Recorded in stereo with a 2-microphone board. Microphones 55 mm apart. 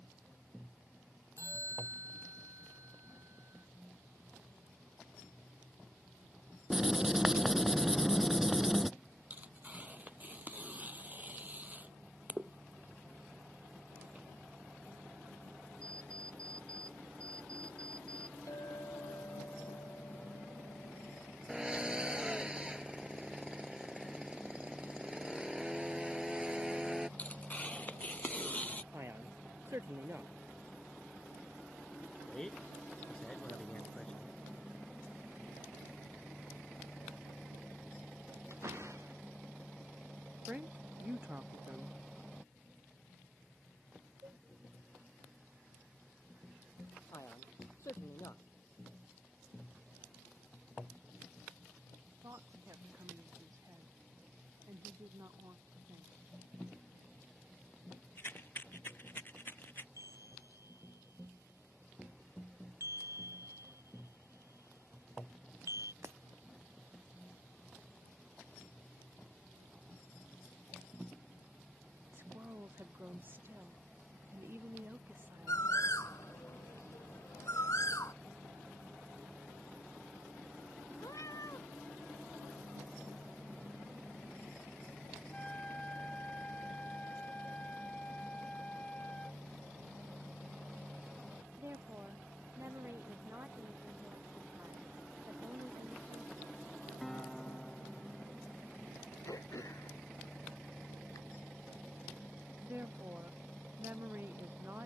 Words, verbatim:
Certainly not. Wait, I said we're having a question. Frank, you talk with them. Ion, certainly not. Thoughts kept coming into his head, and he did not want to think. Had grown still, and even the oak is silent. Therefore, memory is not in the intellectual part, but only in the Therefore, memory is not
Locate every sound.
1.4 s a bell: 65° right (ahead or behind)
6.7 s writing: 10° right (ahead or behind)
9.3 s tearing paper: 30° right (ahead or behind)
15.8 s an alarm clock: 80° right
18.5 s a clink: 85° left
21.5 s a drill: 20° right (ahead or behind)
27.2 s tearing paper: 30° left (ahead or behind)
28.9 s a man speaking: 50° right (ahead or behind)
32.3 s a man speaking: 15° left (ahead or behind)
38.5 s a door slam: 55° right (ahead or behind)
40.5 s a woman speaking: 35° right (ahead or behind)
44.2 s a cowbell: 80° right
47.1 s a man speaking: 65° left (ahead or behind)
52.2 s a woman speaking: 70° right (ahead or behind)
58.2 s a rattle: 40° left (ahead or behind)
60.0 s a chime: 65° right (ahead or behind)
66.0 s breaking glass: 60° right (ahead or behind)
72.1 s a woman speaking: 45° right (ahead or behind)
75.5 s a bird: 80° left
81.0 s a cat meowing: 75° left (ahead or behind)
85.3 s a flute: 20° left (ahead or behind)
91.6 s a woman speaking: 45° right (ahead or behind)
97.0 s a guitar: 5° left (ahead or behind)
99.2 s throat clearing: 85° left
102.6 s a woman speaking: 45° right (ahead or behind)